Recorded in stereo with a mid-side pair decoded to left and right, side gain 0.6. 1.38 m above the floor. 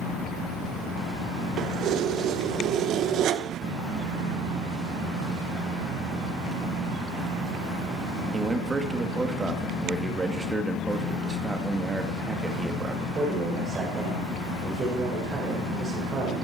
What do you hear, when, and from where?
1.6 s keys jangling: 60° right, 0.8 m
8.3 s a man speaking: 20° right, 1.7 m
13.2 s a man speaking: 40° right, 5.5 m